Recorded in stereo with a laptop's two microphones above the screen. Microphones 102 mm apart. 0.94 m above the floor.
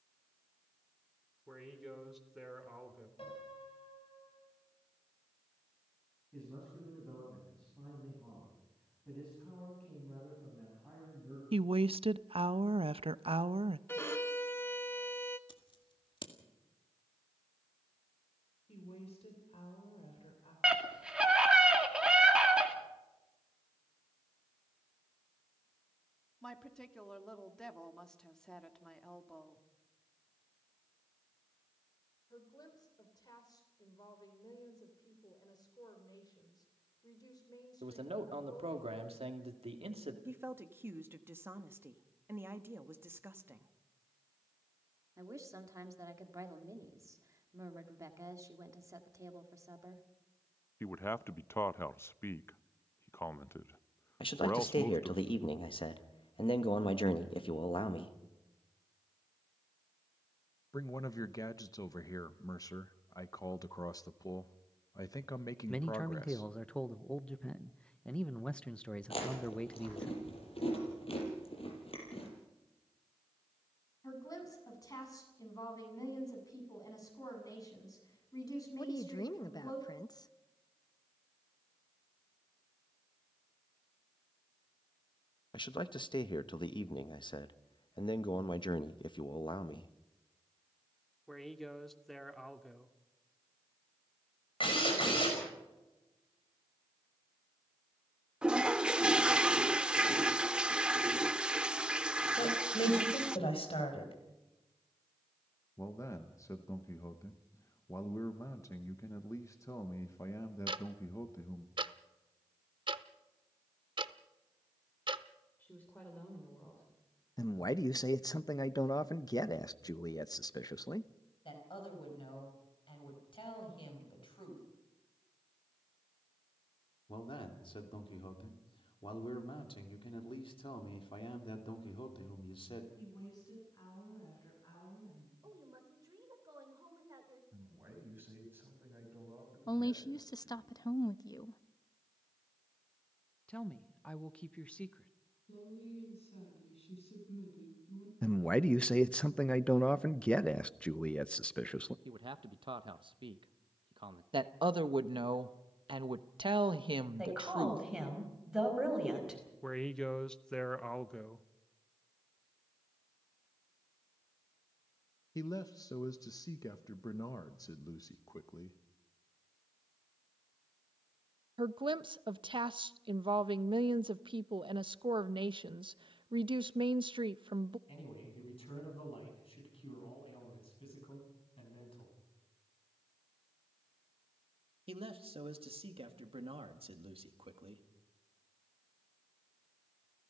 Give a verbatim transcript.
Where he goes, there I'll go. His muscular development was finally on, but his power came rather from that higher nerve. He wasted hour after hour. He wasted hour after hour. My particular little devil must have sat at my elbow. Her glimpse of tasks involving millions of people and a score of nations reduced Main Street. There was a note on the program saying that the incident... He felt accused of dishonesty, and the idea was disgusting. I wish sometimes that I could bridle minis, murmured Rebecca as she went to set the table for supper. He would have to be taught how to speak, he commented. I should like to stay here till the evening, I said, and then go on my journey, if you will allow me. Bring one of your gadgets over here, Mercer, I called across the pool. I think I'm making Many progress. Many charming tales are told of old Japan, and even Western stories have found their way to these. Her glimpse of tasks involving millions of people and a score of nations reduced Main Street. What are you dreaming about, Prince? I should like to stay here till the evening, I said, and then go on my journey, if you will allow me. Where he goes, there I'll go. That I started. Well then, said Don Quixote, while we're mounting, you can at least tell me if I am that Don Quixote whom... She was quite alone in the world. And why do you say it's something I don't often get? Asked Juliet suspiciously. That other would know and would tell him the truth. Well then, said Don Quixote, while we're mounting, you can at least tell me if I am that Don Quixote whom you said... He wasted hour after hour and... Oh, you mustn't dream of going home without your... And why do you say it's something I don't often Only get? She used to stop at home with you. Tell me, I will keep your secret. Slowly and sadly she submitted to an... And why do you say it's something I don't often get? Asked Juliet suspiciously. He would have to be taught how to speak, he commented. That other would know and would tell him the truth. They called him the Brilliant. Where he goes, there I'll go. He left so as to seek after Bernard, said Lucy quickly. Her glimpse of tasks involving millions of people and a score of nations reduced Main Street from... Anyway, the return of the light should cure all ailments, physical and mental. He left so as to seek after Bernard, said Lucy quickly.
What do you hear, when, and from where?
1.5 s a man speaking: centre (ahead or behind), 3.5 m
3.2 s a piano: 65° left (ahead or behind), 5.5 m
6.3 s a man speaking: 10° left (ahead or behind), 8 m
11.5 s a woman speaking: 65° right (ahead or behind), 0.6 m
13.9 s a violin: 25° left (ahead or behind), 0.9 m
15.5 s scissors: 50° left (ahead or behind), 1.9 m
18.7 s a woman speaking: 80° left, 4 m
20.6 s a scream: 10° right (ahead or behind), 2.5 m
26.4 s a woman speaking: 5° left (ahead or behind), 2.5 m
32.3 s a woman speaking: 40° left (ahead or behind), 3.5 m
37.8 s a man speaking: 75° right (ahead or behind), 2.5 m
40.2 s a woman speaking: 25° right (ahead or behind), 1.0 m
45.2 s a woman speaking: 30° right (ahead or behind), 1.7 m
50.8 s a man speaking: 25° left (ahead or behind), 0.5 m
54.2 s a man speaking: 60° left (ahead or behind), 1.4 m
60.7 s a man speaking: 35° left (ahead or behind), 0.7 m
65.7 s a man speaking: 10° left (ahead or behind), 0.7 m
69.1 s chewing: 70° left (ahead or behind), 5.5 m
74.0 s a woman speaking: 35° left (ahead or behind), 7.5 m
78.8 s a woman speaking: 40° left (ahead or behind), 0.7 m
85.5 s a man speaking: 50° left (ahead or behind), 0.7 m
91.3 s a man speaking: 5° left (ahead or behind), 2 m
94.6 s a drill: 55° left (ahead or behind), 5.5 m
98.4 s a toilet flushing: 10° right (ahead or behind), 0.6 m
102.4 s a woman speaking: 65° left (ahead or behind), 4.5 m
105.8 s a man speaking: 30° left (ahead or behind), 1.1 m
110.7 s ticking: 50° right (ahead or behind), 0.9 m
115.6 s a woman speaking: 20° left (ahead or behind), 3 m
117.4 s a man speaking: 40° left (ahead or behind), 0.6 m
121.5 s a woman speaking: 55° left (ahead or behind), 5 m
127.1 s a man speaking: 60° left (ahead or behind), 3 m
133.0 s a woman speaking: 40° left (ahead or behind), 9.5 m
135.4 s a woman speaking: 35° right (ahead or behind), 4 m
137.5 s a man speaking: 20° right (ahead or behind), 5.5 m
139.7 s a woman speaking: 40° left (ahead or behind), 0.7 m
143.5 s a woman speaking: 10° left (ahead or behind), 0.9 m
145.5 s a woman speaking: 75° left (ahead or behind), 8 m
148.2 s a man speaking: 10° left (ahead or behind), 0.5 m
152.1 s a man speaking: 55° right (ahead or behind), 0.6 m
154.3 s a woman speaking: 55° right (ahead or behind), 0.9 m
157.2 s a woman speaking: 5° right (ahead or behind), 4.5 m
159.6 s a man speaking: 5° left (ahead or behind), 0.6 m
165.3 s a man speaking: 35° left (ahead or behind), 0.8 m
171.6 s a woman speaking: 55° right (ahead or behind), 0.5 m
177.9 s a man speaking: 65° left (ahead or behind), 6.5 m
184.9 s a man speaking: 65° right (ahead or behind), 1.9 m